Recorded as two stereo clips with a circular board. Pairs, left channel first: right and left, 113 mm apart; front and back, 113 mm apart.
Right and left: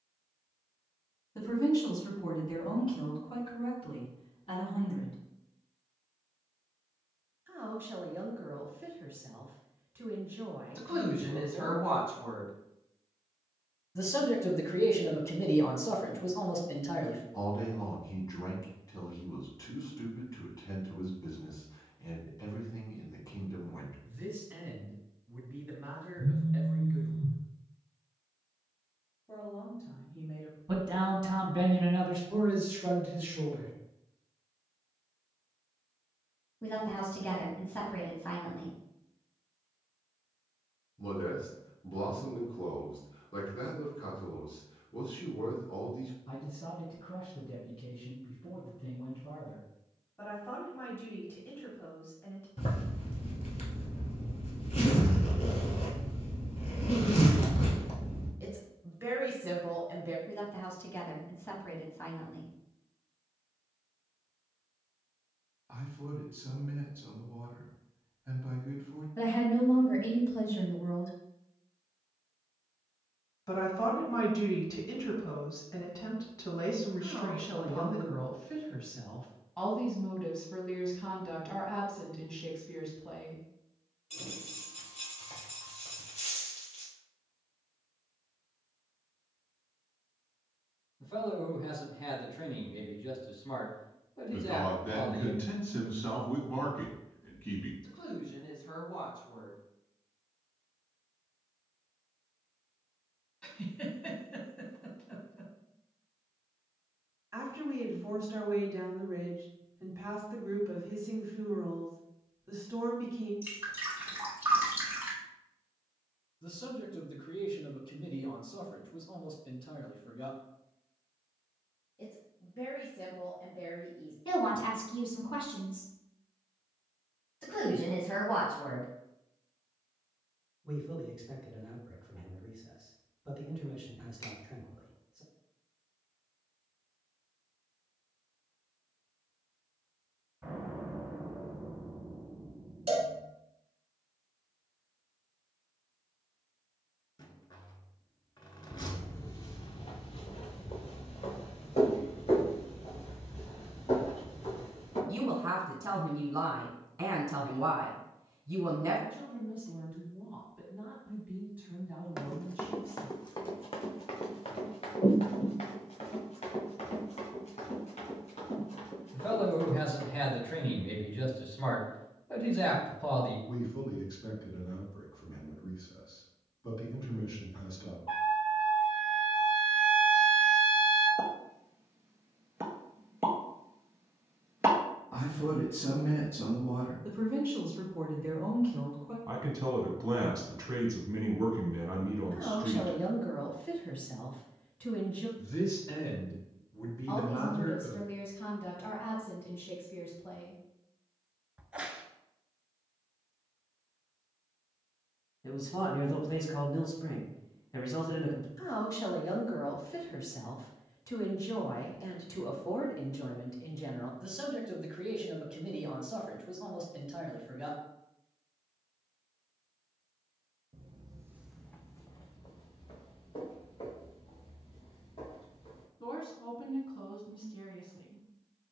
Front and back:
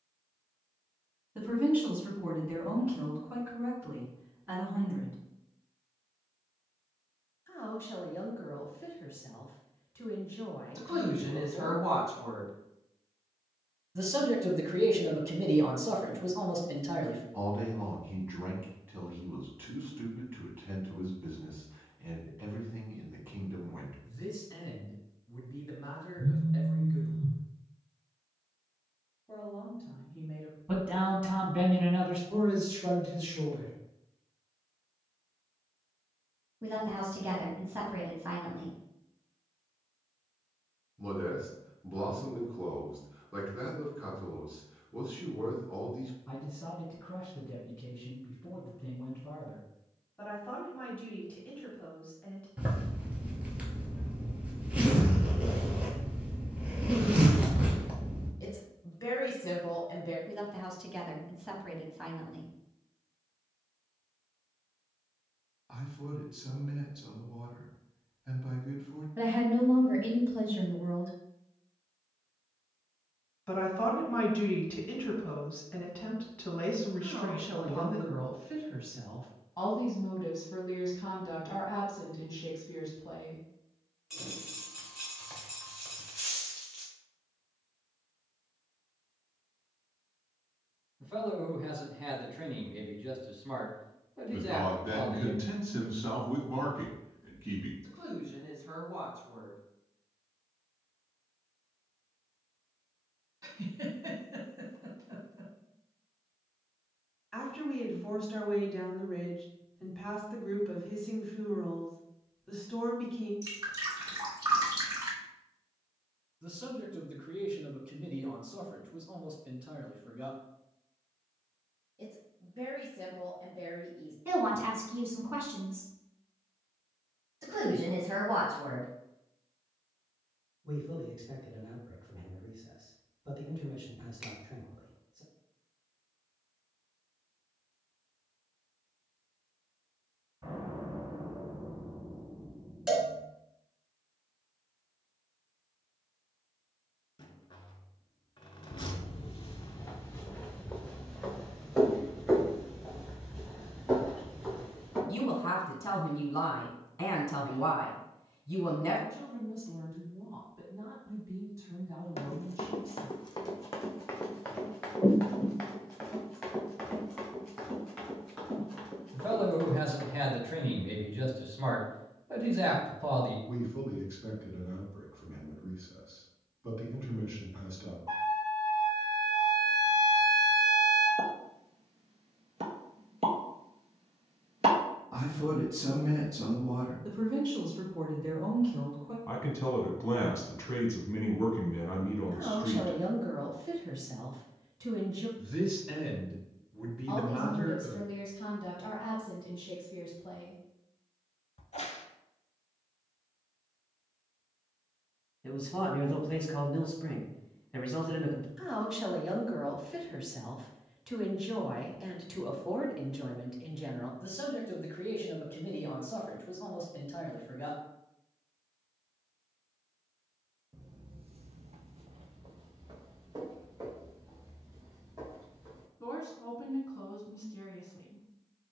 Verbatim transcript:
The provincials reported their own killed quite correctly, at a hundred. How shall a young girl fit herself to enjoy Seclusion is her watchword. The subject of the creation of a committee on suffrage was almost entirely All day long he drank till he was too stupid to attend to his business, and everything in the kingdom went. This end would be the matter of every good. For a long time he made a Put down Tom Benyon and others. Boris shrugged his shoulder. We left the house together and separated silently. Modeste blossomed and closed, like that of Catullus. Was she worth all these? I decided to crush the deputation before the thing went farther. But I thought it my duty to interpose and int- It's very simple and very. We left the house together and separated silently. I floated some minutes on the water, and by good fortune. But I had no longer any pleasure in the world. But I thought it my duty to interpose and attempt to lay some restraint How shall a upon young the girl fit herself? All these motives for Lear's conduct are absent in Shakespeare's play. A fellow who hasn't had the training may be just as smart, but he's The god then the contents himself with barking and keeping. Seclusion is her watchword. After we had forced our way down the ridge and past the group of hissing fumaroles, the storm became. The subject of the creation of a committee on suffrage was almost entirely forgotten. It's very simple and very easy. He'll want to ask you some questions. Seclusion is her watchword. We fully expected an outbreak from him at recess, but the intermission passed off tranquilly. So You will have to tell him you lied, and tell him why. You will never. Children must learn to walk, but not by being turned out alone in Cheapside. A fellow who hasn't had the training may be just as smart, but he's apt to paw the. We fully expected an outbreak from him at recess, but the intermission passed off. I floated some minutes on the water. The provincials reported their own killed quite. I can tell at a glance the trades of many working men I meet on the street. How shall a young girl fit herself to enjoy? This end would be the matter of. All these motives for Lear's conduct are absent in Shakespeare's play. It was fought near a little place called Mill Spring. It resulted in a complete. How shall a young girl fit herself to enjoy and to afford enjoyment in general? The subject of the creation of a committee on suffrage was almost entirely forgotten. Doors opened and closed mysteriously.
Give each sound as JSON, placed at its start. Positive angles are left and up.
{"t": 1.4, "sound": "a woman speaking", "azimuth_deg": -120, "distance_m": 1.4}
{"t": 7.5, "sound": "a woman speaking", "azimuth_deg": 45, "distance_m": 1.1}
{"t": 10.8, "sound": "a woman speaking", "azimuth_deg": 145, "distance_m": 1.7}
{"t": 13.9, "sound": "a man speaking", "azimuth_deg": -135, "distance_m": 1.3}
{"t": 17.3, "sound": "a man speaking", "azimuth_deg": -120, "distance_m": 1.7}
{"t": 24.1, "sound": "a man speaking", "azimuth_deg": 35, "distance_m": 1.9}
{"t": 26.2, "sound": "a phone buzzing", "azimuth_deg": 150, "distance_m": 1.1}
{"t": 29.3, "sound": "a woman speaking", "azimuth_deg": -60, "distance_m": 1.1}
{"t": 30.7, "sound": "a man speaking", "azimuth_deg": 110, "distance_m": 1.7}
{"t": 32.3, "sound": "a man speaking", "azimuth_deg": 150, "distance_m": 2.0}
{"t": 36.6, "sound": "a woman speaking", "azimuth_deg": -140, "distance_m": 1.0}
{"t": 41.0, "sound": "a man speaking", "azimuth_deg": -105, "distance_m": 2.5}
{"t": 46.3, "sound": "a man speaking", "azimuth_deg": -80, "distance_m": 2.0}
{"t": 50.2, "sound": "a woman speaking", "azimuth_deg": -60, "distance_m": 1.2}
{"t": 52.6, "sound": "a zipper", "azimuth_deg": -100, "distance_m": 1.1}
{"t": 58.4, "sound": "a woman speaking", "azimuth_deg": 40, "distance_m": 1.5}
{"t": 60.3, "sound": "a woman speaking", "azimuth_deg": -105, "distance_m": 1.0}
{"t": 65.7, "sound": "a man speaking", "azimuth_deg": 105, "distance_m": 1.3}
{"t": 69.2, "sound": "a woman speaking", "azimuth_deg": -130, "distance_m": 1.1}
{"t": 73.5, "sound": "a woman speaking", "azimuth_deg": -70, "distance_m": 1.7}
{"t": 77.0, "sound": "a woman speaking", "azimuth_deg": -155, "distance_m": 1.6}
{"t": 79.6, "sound": "a woman speaking", "azimuth_deg": -10, "distance_m": 1.3}
{"t": 84.1, "sound": "a dropped coin", "azimuth_deg": -90, "distance_m": 2.0}
{"t": 91.0, "sound": "a man speaking", "azimuth_deg": -105, "distance_m": 1.5}
{"t": 94.3, "sound": "a man speaking", "azimuth_deg": -145, "distance_m": 1.8}
{"t": 97.8, "sound": "a woman speaking", "azimuth_deg": -120, "distance_m": 2.0}
{"t": 103.4, "sound": "a giggle", "azimuth_deg": -165, "distance_m": 0.9}
{"t": 107.3, "sound": "a woman speaking", "azimuth_deg": 80, "distance_m": 1.4}
{"t": 113.4, "sound": "dripping", "azimuth_deg": 145, "distance_m": 2.0}
{"t": 116.4, "sound": "a man speaking", "azimuth_deg": -105, "distance_m": 1.7}
{"t": 122.0, "sound": "a woman speaking", "azimuth_deg": -130, "distance_m": 2.0}
{"t": 124.2, "sound": "a woman speaking", "azimuth_deg": -115, "distance_m": 2.5}
{"t": 127.4, "sound": "a woman speaking", "azimuth_deg": -160, "distance_m": 1.1}
{"t": 130.6, "sound": "a man speaking", "azimuth_deg": 170, "distance_m": 2.0}
{"t": 134.2, "sound": "a finger snap", "azimuth_deg": -105, "distance_m": 1.0}
{"t": 140.4, "sound": "an explosion", "azimuth_deg": 155, "distance_m": 2.0}
{"t": 142.9, "sound": "a cowbell", "azimuth_deg": 95, "distance_m": 1.3}
{"t": 147.2, "sound": "a rattle", "azimuth_deg": -45, "distance_m": 0.6}
{"t": 148.7, "sound": "footsteps", "azimuth_deg": -10, "distance_m": 0.6}
{"t": 155.1, "sound": "a woman speaking", "azimuth_deg": 50, "distance_m": 1.6}
{"t": 159.1, "sound": "a woman speaking", "azimuth_deg": 155, "distance_m": 1.7}
{"t": 162.2, "sound": "running footsteps", "azimuth_deg": 5, "distance_m": 0.6}
{"t": 169.1, "sound": "a man speaking", "azimuth_deg": -145, "distance_m": 1.3}
{"t": 173.4, "sound": "a man speaking", "azimuth_deg": -120, "distance_m": 2.5}
{"t": 178.1, "sound": "a trumpet", "azimuth_deg": -125, "distance_m": 1.0}
{"t": 181.2, "sound": "a pop", "azimuth_deg": 155, "distance_m": 1.1}
{"t": 185.1, "sound": "a man speaking", "azimuth_deg": -145, "distance_m": 1.8}
{"t": 187.0, "sound": "a woman speaking", "azimuth_deg": 150, "distance_m": 1.6}
{"t": 189.3, "sound": "a man speaking", "azimuth_deg": 55, "distance_m": 1.3}
{"t": 192.3, "sound": "a woman speaking", "azimuth_deg": -160, "distance_m": 1.5}
{"t": 195.4, "sound": "a man speaking", "azimuth_deg": -105, "distance_m": 1.6}
{"t": 197.1, "sound": "a woman speaking", "azimuth_deg": -40, "distance_m": 1.4}
{"t": 201.6, "sound": "a crack", "azimuth_deg": 10, "distance_m": 0.5}
{"t": 205.4, "sound": "a man speaking", "azimuth_deg": -70, "distance_m": 1.3}
{"t": 208.6, "sound": "a woman speaking", "azimuth_deg": -100, "distance_m": 1.2}
{"t": 214.2, "sound": "a man speaking", "azimuth_deg": 25, "distance_m": 1.1}
{"t": 220.7, "sound": "footsteps", "azimuth_deg": 120, "distance_m": 0.7}
{"t": 226.0, "sound": "a woman speaking", "azimuth_deg": -65, "distance_m": 1.7}